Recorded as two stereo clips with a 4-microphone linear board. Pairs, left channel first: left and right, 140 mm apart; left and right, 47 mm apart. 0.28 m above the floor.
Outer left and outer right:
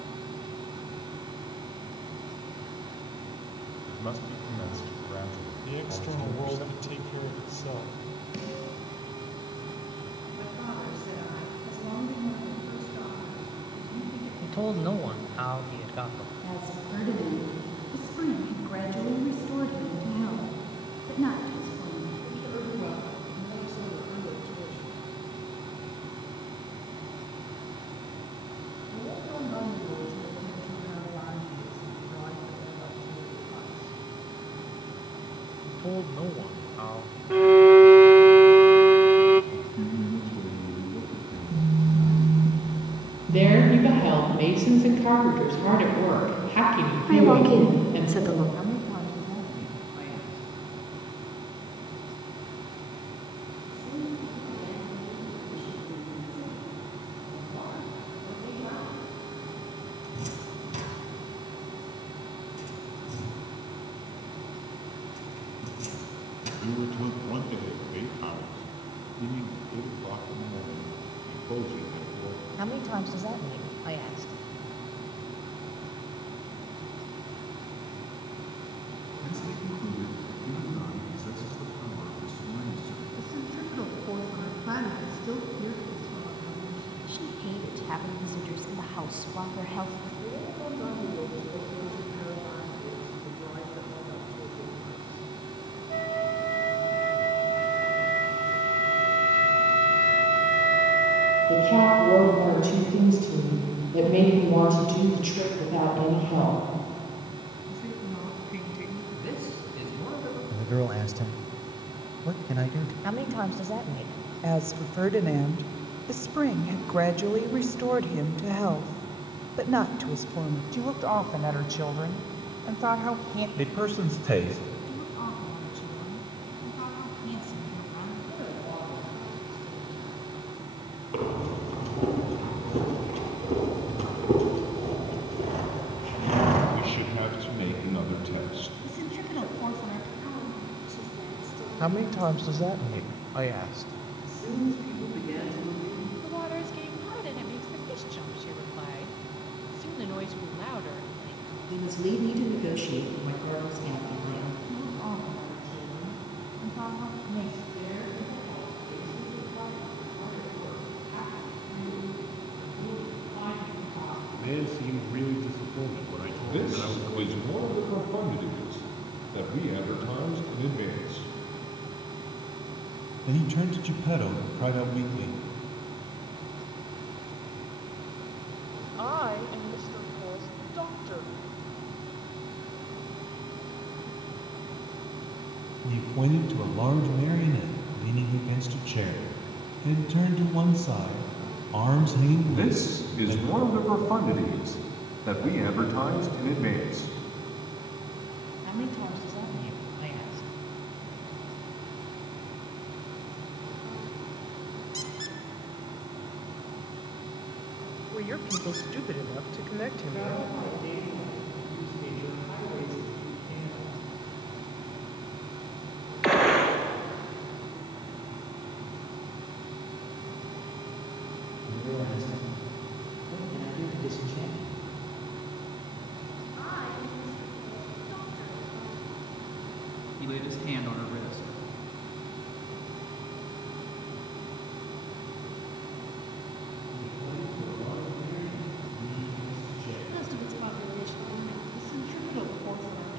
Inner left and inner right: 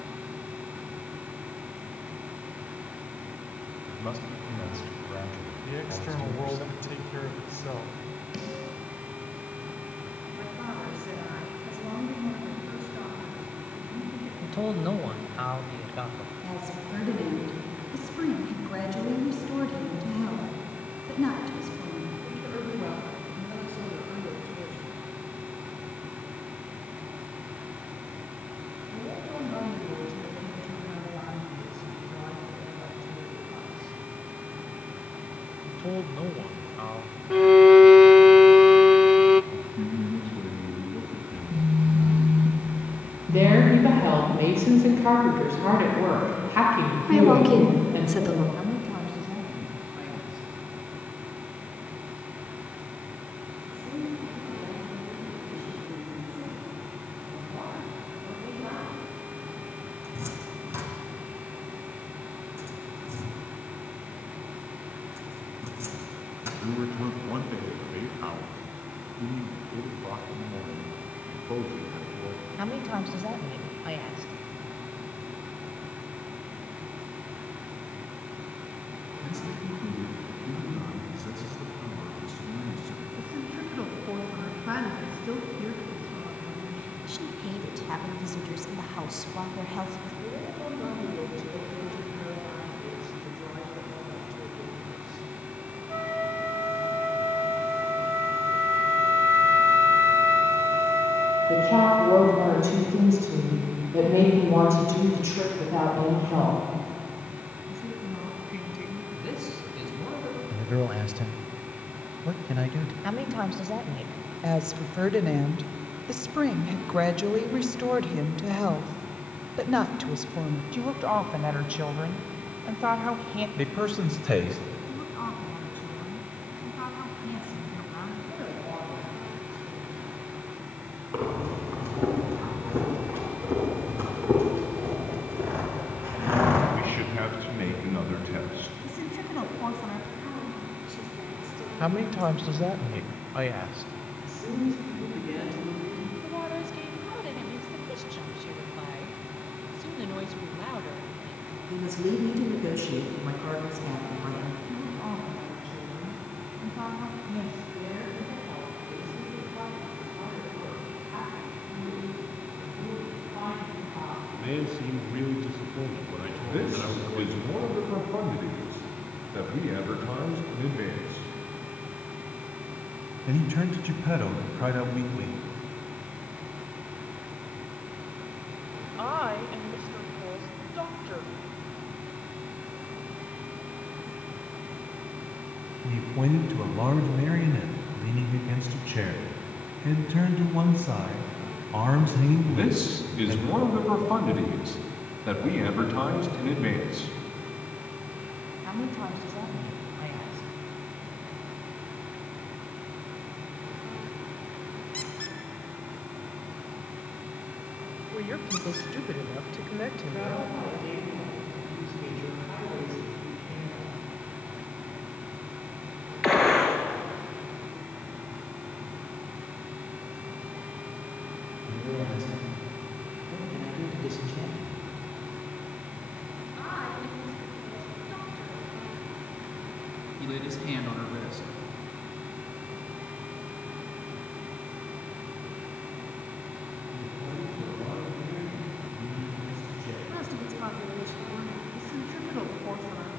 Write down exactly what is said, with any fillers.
Must be commenced gradually. The external world can take care of itself. My father, said I, has long been one of your first daughters. He told no one how he had got them. As Ferdinand, the spring had gradually restored him to health, but not to his former. Told no one how. There he beheld masons and carpenters hard at work, hacking, pray walk in, and said the Lord. How many times does that mean? I asked. We returned one day at eight hours, eating at eight o'clock in the morning, and closing at four. How many times does that mean? I asked. Hence they concluded that human eye possesses the power of destroying certain. The centripetal force on our planet is still fearful of our evolution. She hated having visitors in the house while her health was. They all turned on the road to look into Caroline Gates and to drive them all up to a big house. The cat wrote one or two things to me that made me want to do the trick without any help. Is it not painting? This is one of the... And the girl asked him, what can I do to... How many times does that mean? As for Ferdinand, the spring had gradually restored him to health, but not to his former. She looked often at her children and thought how handsome... A person's taste. She looked often at her children and thought how handsome they were. What a water. How many times does that mean? I asked. As soon as people began to look into it. The water is getting hot and it makes the fish jump, she replied. Soon the noise grew louder and like... You must leave me to negotiate with my father's captain, my uncle. She looked often at her children and thought how handsome there in the house masons and carpenters hard at work, hacking, hewing, and building a fine new house. The man seemed really disappointed when I told him that I was going to... This is one of the profundities that we advertise in advance. Then he turned to Geppetto and cried out weakly. I am Mister Paul's doctor. He pointed to a large marionette leaning against a chair, head turned to one side, arms hanging. This is one of the profundities that we advertised in advance. How many times does that mean? I asked. Were your people stupid enough to connect him with? Travel by daylight, use major highways if you can. The girl asked him, what can I do to disenchant him? I am Mister Paul's doctor. He laid his hand on her wrist.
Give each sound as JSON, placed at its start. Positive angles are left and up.
{"t": 3.9, "sound": "a man speaking", "side_deg": 20, "distance_m": 1.6}
{"t": 5.7, "sound": "a man speaking", "side_deg": 50, "distance_m": 1.4}
{"t": 8.3, "sound": "a snare drum", "side_deg": -15, "distance_m": 5.0}
{"t": 10.4, "sound": "a woman speaking", "side_deg": -30, "distance_m": 4.5}
{"t": 14.4, "sound": "a man speaking", "side_deg": -5, "distance_m": 1.3}
{"t": 16.4, "sound": "a woman speaking", "side_deg": 15, "distance_m": 4.0}
{"t": 22.2, "sound": "a woman speaking", "side_deg": -55, "distance_m": 5.5}
{"t": 28.9, "sound": "a woman speaking", "side_deg": 0, "distance_m": 3.0}
{"t": 35.7, "sound": "a man speaking", "side_deg": 15, "distance_m": 1.0}
{"t": 37.3, "sound": "a violin", "side_deg": -15, "distance_m": 0.5}
{"t": 39.5, "sound": "a man speaking", "side_deg": 25, "distance_m": 1.9}
{"t": 41.3, "sound": "a phone buzzing", "side_deg": -30, "distance_m": 4.0}
{"t": 43.3, "sound": "a woman speaking", "side_deg": -60, "distance_m": 5.5}
{"t": 47.1, "sound": "a woman speaking", "side_deg": -10, "distance_m": 3.0}
{"t": 48.5, "sound": "a woman speaking", "side_deg": -15, "distance_m": 2.0}
{"t": 53.6, "sound": "a woman speaking", "side_deg": -65, "distance_m": 9.5}
{"t": 60.0, "sound": "a cupboard door", "side_deg": -60, "distance_m": 3.0}
{"t": 66.6, "sound": "a man speaking", "side_deg": -55, "distance_m": 2.5}
{"t": 72.6, "sound": "a woman speaking", "side_deg": -25, "distance_m": 1.7}
{"t": 79.2, "sound": "a man speaking", "side_deg": 5, "distance_m": 3.0}
{"t": 83.2, "sound": "a woman speaking", "side_deg": -30, "distance_m": 3.5}
{"t": 87.1, "sound": "a woman speaking", "side_deg": -10, "distance_m": 2.0}
{"t": 90.2, "sound": "a woman speaking", "side_deg": -15, "distance_m": 4.0}
{"t": 95.9, "sound": "a flute", "side_deg": -65, "distance_m": 1.8}
{"t": 101.5, "sound": "a woman speaking", "side_deg": -70, "distance_m": 6.5}
{"t": 107.7, "sound": "a woman speaking", "side_deg": -5, "distance_m": 4.0}
{"t": 109.1, "sound": "a man speaking", "side_deg": -15, "distance_m": 4.0}
{"t": 110.5, "sound": "a man speaking", "side_deg": -25, "distance_m": 1.1}
{"t": 113.0, "sound": "a woman speaking", "side_deg": -20, "distance_m": 1.3}
{"t": 114.4, "sound": "a woman speaking", "side_deg": -20, "distance_m": 1.0}
{"t": 120.7, "sound": "a woman speaking", "side_deg": -25, "distance_m": 1.1}
{"t": 123.6, "sound": "a man speaking", "side_deg": -15, "distance_m": 1.1}
{"t": 124.9, "sound": "a woman speaking", "side_deg": 40, "distance_m": 3.0}
{"t": 128.3, "sound": "a woman speaking", "side_deg": -35, "distance_m": 5.5}
{"t": 131.1, "sound": "breathing", "side_deg": -50, "distance_m": 4.5}
{"t": 136.7, "sound": "a man speaking", "side_deg": -45, "distance_m": 2.5}
{"t": 138.8, "sound": "a woman speaking", "side_deg": 55, "distance_m": 1.8}
{"t": 140.2, "sound": "a woman speaking", "side_deg": -25, "distance_m": 5.0}
{"t": 141.8, "sound": "a woman speaking", "side_deg": -25, "distance_m": 0.9}
{"t": 144.2, "sound": "a woman speaking", "side_deg": -20, "distance_m": 5.0}
{"t": 146.2, "sound": "a woman speaking", "side_deg": 0, "distance_m": 1.5}
{"t": 151.7, "sound": "a woman speaking", "side_deg": -70, "distance_m": 3.5}
{"t": 154.7, "sound": "a woman speaking", "side_deg": -20, "distance_m": 2.5}
{"t": 157.7, "sound": "a woman speaking", "side_deg": -75, "distance_m": 9.5}
{"t": 164.3, "sound": "a man speaking", "side_deg": -20, "distance_m": 2.5}
{"t": 166.4, "sound": "a man speaking", "side_deg": -55, "distance_m": 3.5}
{"t": 173.3, "sound": "a man speaking", "side_deg": -45, "distance_m": 2.0}
{"t": 179.0, "sound": "a woman speaking", "side_deg": -30, "distance_m": 1.2}
{"t": 185.8, "sound": "a man speaking", "side_deg": -45, "distance_m": 1.7}
{"t": 192.4, "sound": "a man speaking", "side_deg": -20, "distance_m": 3.0}
{"t": 198.7, "sound": "a woman speaking", "side_deg": -60, "distance_m": 2.5}
{"t": 204.9, "sound": "a squeak", "side_deg": 25, "distance_m": 1.6}
{"t": 208.1, "sound": "a woman speaking", "side_deg": 0, "distance_m": 0.9}
{"t": 210.1, "sound": "a woman speaking", "side_deg": 20, "distance_m": 7.5}
{"t": 216.2, "sound": "a gunshot", "side_deg": 0, "distance_m": 4.0}
{"t": 221.6, "sound": "a man speaking", "side_deg": -30, "distance_m": 8.0}
{"t": 226.6, "sound": "a woman speaking", "side_deg": 20, "distance_m": 5.0}
{"t": 230.2, "sound": "a man speaking", "side_deg": 10, "distance_m": 3.0}
{"t": 236.9, "sound": "a man speaking", "side_deg": -60, "distance_m": 10.0}
{"t": 240.1, "sound": "a woman speaking", "side_deg": -60, "distance_m": 2.5}
{"t": 241.8, "sound": "a woman speaking", "side_deg": -55, "distance_m": 2.5}